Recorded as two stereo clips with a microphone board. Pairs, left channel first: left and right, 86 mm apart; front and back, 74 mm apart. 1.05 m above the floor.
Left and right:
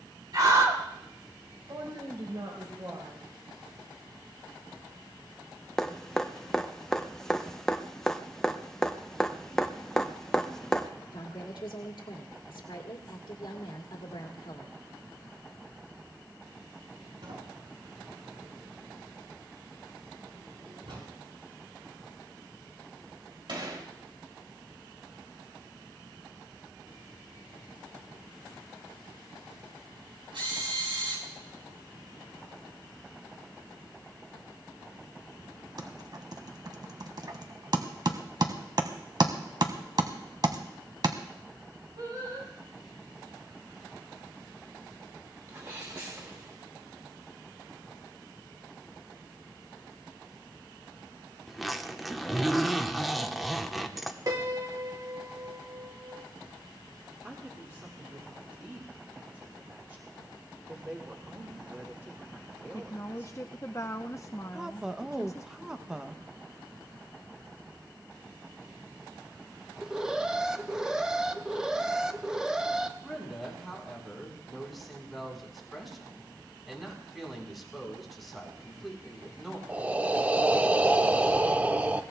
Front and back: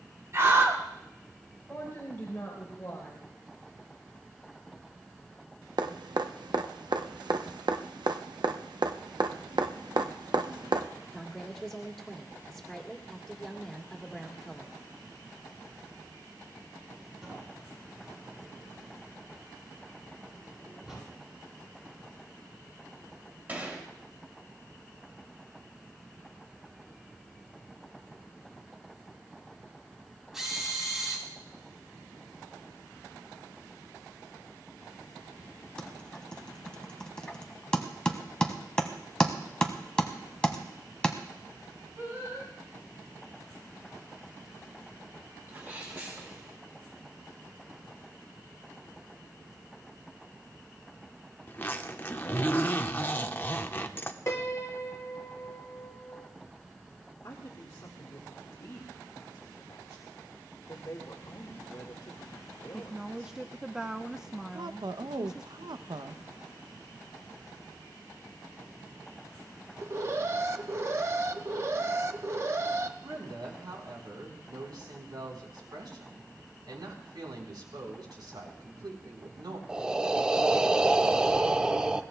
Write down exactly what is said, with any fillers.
Thornton did not reply. Tom Greenwich was only twenty, a sprightly, active young man of a brown color. It with a bow and a smile. Papa, oh, this is Papa. Brenda, however, noticing Belle's expression and not feeling disposed to side completely with Nora.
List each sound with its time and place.
0.3 s a scream: 130° right, 2.5 m
1.7 s a woman speaking: 60° right, 4 m
5.8 s dripping: 175° left, 0.8 m
11.1 s a woman speaking: 95° left, 2 m
17.2 s a sliding door: 100° right, 8.5 m
23.5 s a gunshot: 115° right, 3 m
30.3 s a drill: 95° right, 4.5 m
35.8 s typing on a keyboard: 75° right, 1.4 m
42.0 s singing: 120° right, 9 m
45.5 s a sneeze: 130° right, 1.5 m
51.5 s a zipper: straight ahead, 0.8 m
54.3 s a piano: 50° right, 1.2 m
57.2 s a woman speaking: 25° right, 1.5 m
62.7 s a woman speaking: 105° left, 0.7 m
64.5 s a woman speaking: 170° right, 0.7 m
69.8 s an alarm: 170° right, 0.8 m
73.0 s a woman speaking: straight behind, 4 m
79.7 s breathing: 120° right, 0.6 m